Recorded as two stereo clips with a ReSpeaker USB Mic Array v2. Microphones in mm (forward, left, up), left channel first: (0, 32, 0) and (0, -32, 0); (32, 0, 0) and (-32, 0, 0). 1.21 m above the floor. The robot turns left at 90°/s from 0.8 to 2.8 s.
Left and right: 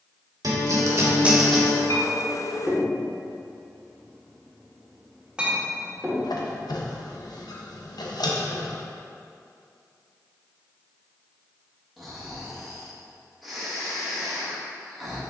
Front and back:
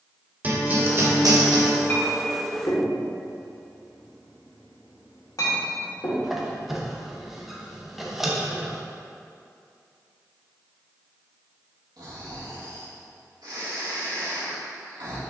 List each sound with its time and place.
0.4 s a guitar: 120° right, 1.2 m; by 1.8 s 150° left, 1.2 m
1.9 s a clink: 65° left, 1.6 m; by 6.1 s 15° right, 1.6 m
6.2 s a squeak: 95° left, 0.8 m
12.0 s snoring: 175° left, 1.8 m